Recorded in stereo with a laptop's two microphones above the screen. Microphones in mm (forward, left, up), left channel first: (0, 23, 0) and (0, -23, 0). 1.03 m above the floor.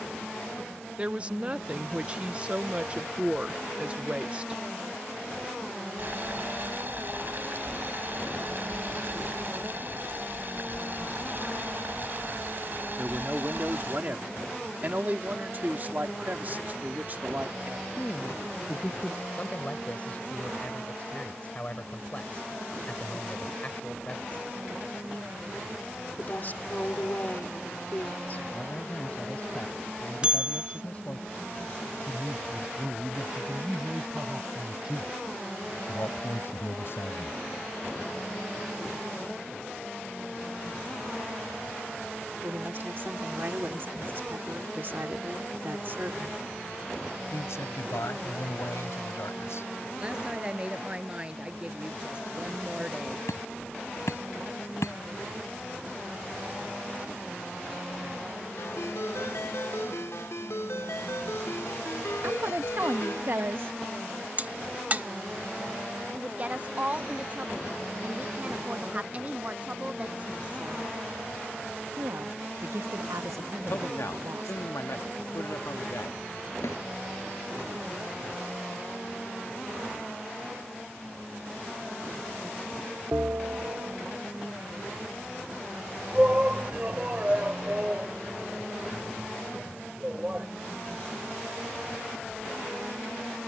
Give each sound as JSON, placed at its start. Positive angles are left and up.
{"t": 1.0, "sound": "a woman speaking", "side_deg": -25}
{"t": 6.0, "sound": "boiling", "side_deg": -45}
{"t": 13.0, "sound": "a man speaking", "side_deg": -40}
{"t": 18.0, "sound": "a woman speaking", "side_deg": 20}
{"t": 19.3, "sound": "a man speaking", "side_deg": 30}
{"t": 26.2, "sound": "a woman speaking", "side_deg": 40}
{"t": 28.5, "sound": "a man speaking", "side_deg": 30}
{"t": 30.2, "sound": "a bell", "side_deg": -20}
{"t": 32.1, "sound": "a man speaking", "side_deg": -15}
{"t": 35.8, "sound": "a man speaking", "side_deg": 55}
{"t": 42.4, "sound": "a woman speaking", "side_deg": -50}
{"t": 47.3, "sound": "a man speaking", "side_deg": 70}
{"t": 50.0, "sound": "a woman speaking", "side_deg": -25}
{"t": 53.3, "sound": "hammering", "side_deg": 80}
{"t": 58.6, "sound": "a ringtone", "side_deg": 75}
{"t": 62.2, "sound": "a woman speaking", "side_deg": -50}
{"t": 64.4, "sound": "a crack", "side_deg": -35}
{"t": 66.1, "sound": "a woman speaking", "side_deg": -30}
{"t": 72.0, "sound": "a woman speaking", "side_deg": -75}
{"t": 73.7, "sound": "a man speaking", "side_deg": 65}
{"t": 76.6, "sound": "a snare drum", "side_deg": 70}
{"t": 83.1, "sound": "a bell", "side_deg": -75}
{"t": 86.1, "sound": "a shout", "side_deg": -30}